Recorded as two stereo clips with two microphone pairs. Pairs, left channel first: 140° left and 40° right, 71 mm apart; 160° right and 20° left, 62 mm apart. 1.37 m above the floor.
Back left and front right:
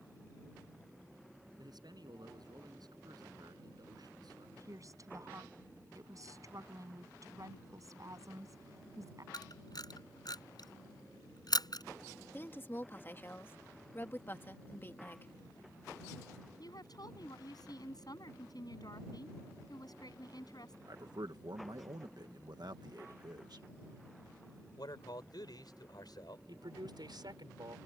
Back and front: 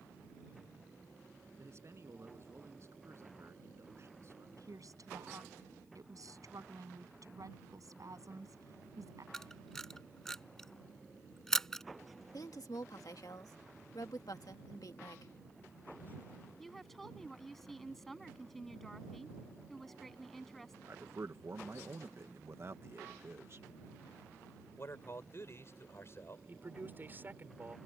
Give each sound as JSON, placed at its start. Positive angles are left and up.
{"t": 1.6, "sound": "a man speaking", "azimuth_deg": -20}
{"t": 4.6, "sound": "a woman speaking", "azimuth_deg": 0}
{"t": 9.3, "sound": "a camera shutter", "azimuth_deg": 115}
{"t": 12.3, "sound": "a woman speaking", "azimuth_deg": -165}
{"t": 16.6, "sound": "a woman speaking", "azimuth_deg": 115}
{"t": 20.9, "sound": "a man speaking", "azimuth_deg": -20}
{"t": 24.8, "sound": "a man speaking", "azimuth_deg": 155}
{"t": 26.5, "sound": "a man speaking", "azimuth_deg": -35}